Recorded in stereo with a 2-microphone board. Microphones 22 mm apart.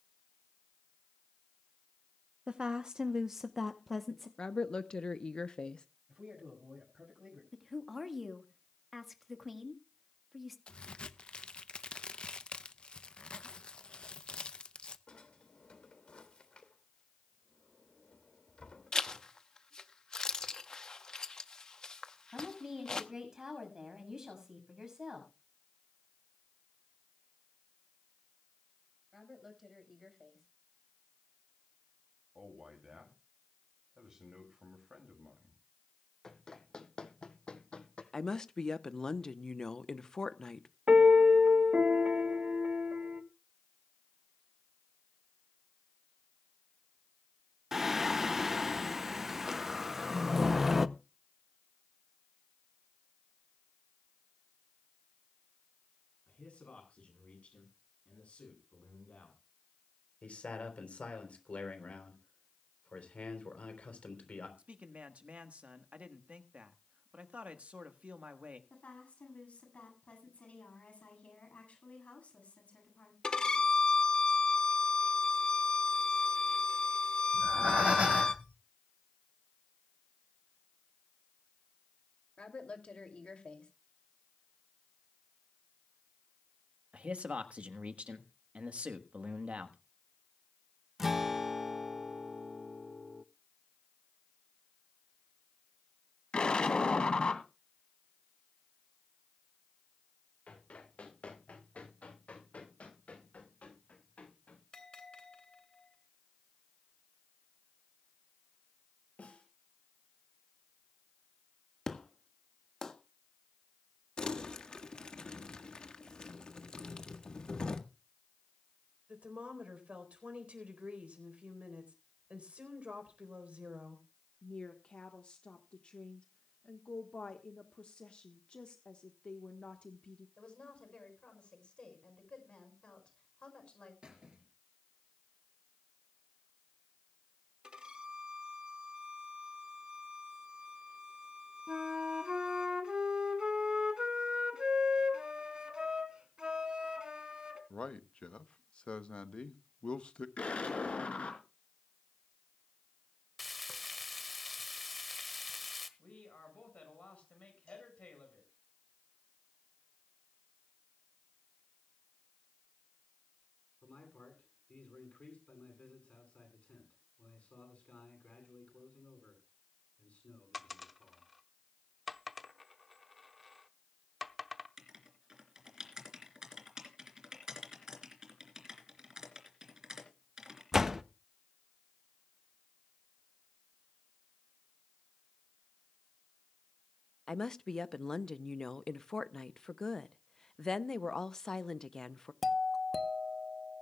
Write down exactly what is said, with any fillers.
The fast and loose of that pleasant. Robert looked at her eager face. If we are to avoid a perfectly great. But who are you? Asked the queen. For you. Come with me into the great tower there, and you shall see for yourself. Robert looked at her eager face. Oh, why that? That is a note from a friend of mine. I must be up in London, you know, in a fortnight. A hiss of oxygen reached him, and the suit ballooned down. He sat up in silence, glaring round, for his hands were unaccustomed to be up. Speaking man to man, son, I didn't think that, but I thought I'd sort of feel my way. The fast and loose of that pleasant city are, as I hear, actually houseless since her departure. Robert looked at her eager face. A hiss of oxygen reached him, and the suit ballooned out. The thermometer fell twenty-two degrees in a few minutes and soon dropped below zero. Mere cattle stopped the trains and go by in a procession just as if they were not impeded. It was not a very promising state, and the good man felt how much life... Right, Jeff, says Andy. We'll stick... We are both at a loss to make head or tail of it. For my part, these were increased by my visits outside the tent, when I saw the sky gradually closing over and snow beginning to fall. I must be up in London, you know, in a fortnight for good. Then they were all silent again for...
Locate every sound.
2.5 s a woman speaking: 50° right (ahead or behind), 0.8 m; by 4.3 s 5° left (ahead or behind), 1.0 m
4.4 s a woman speaking: 40° left (ahead or behind), 0.6 m
6.1 s a man speaking: 35° right (ahead or behind), 7 m
7.5 s a woman speaking: 5° right (ahead or behind), 1.7 m
10.7 s a crack: 45° left (ahead or behind), 0.6 m
15.1 s a drawer: 50° left (ahead or behind), 2.5 m
18.9 s a zipper: 35° left (ahead or behind), 0.9 m
22.3 s a woman speaking: 25° right (ahead or behind), 6 m
29.1 s a woman speaking: centre (ahead or behind), 5.5 m
32.4 s a man speaking: 40° right (ahead or behind), 2.5 m
36.2 s running footsteps: 30° left (ahead or behind), 1.7 m; by 38.0 s 50° left (ahead or behind), 1.6 m
38.1 s a woman speaking: 30° left (ahead or behind), 0.7 m
40.9 s a piano: 65° right (ahead or behind), 1.1 m
47.7 s singing: 15° right (ahead or behind), 0.6 m
56.3 s a man speaking: 70° left (ahead or behind), 9.5 m
60.2 s a man speaking: 80° left, 3.5 m
64.6 s a man speaking: 80° right, 1.4 m
68.7 s a woman speaking: 80° left, 7.5 m
73.2 s a violin: 35° left (ahead or behind), 1.2 m
77.3 s breathing: 80° right, 5 m
82.4 s a woman speaking: 60° left (ahead or behind), 2.5 m
86.9 s a man speaking: 75° right (ahead or behind), 1.3 m
91.0 s a guitar: 15° right (ahead or behind), 0.5 m
96.3 s an explosion: 45° left (ahead or behind), 2.0 m
100.5 s running footsteps: 80° left, 8.5 m
104.7 s a bell: 35° left (ahead or behind), 2.5 m
109.2 s a snare drum: 80° left, 9 m
111.9 s an explosion: 30° left (ahead or behind), 1.6 m
114.2 s crumpling: 45° left (ahead or behind), 1.5 m
119.1 s a woman speaking: 80° right, 4 m
124.4 s a woman speaking: 55° left (ahead or behind), 1.2 m
130.4 s a woman speaking: 50° left (ahead or behind), 5.5 m
134.0 s a squeak: 40° right (ahead or behind), 3.5 m
137.6 s a violin: 45° right (ahead or behind), 1.8 m
141.7 s a flute: 45° right (ahead or behind), 2 m
147.7 s a man speaking: 50° left (ahead or behind), 0.9 m
150.4 s an explosion: 80° left, 4 m
153.4 s frying: 5° left (ahead or behind), 1.3 m
156.0 s a man speaking: 85° left, 6 m
157.7 s a cowbell: 65° left (ahead or behind), 9 m
163.8 s a man speaking: 70° left (ahead or behind), 9.5 m
170.5 s a dropped coin: 5° right (ahead or behind), 0.8 m
174.8 s writing: 25° right (ahead or behind), 3.5 m
180.7 s a door slam: 15° right (ahead or behind), 0.6 m
187.3 s a woman speaking: 25° left (ahead or behind), 0.5 m
192.4 s a doorbell: 5° left (ahead or behind), 0.8 m